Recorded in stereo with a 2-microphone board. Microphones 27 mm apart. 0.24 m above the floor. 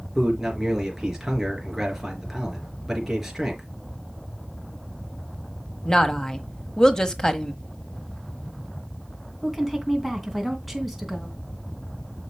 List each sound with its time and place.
0.1 s a man speaking: 5° right (ahead or behind), 4 m
5.8 s a woman speaking: 30° left (ahead or behind), 1.0 m
9.4 s a woman speaking: centre (ahead or behind), 2.5 m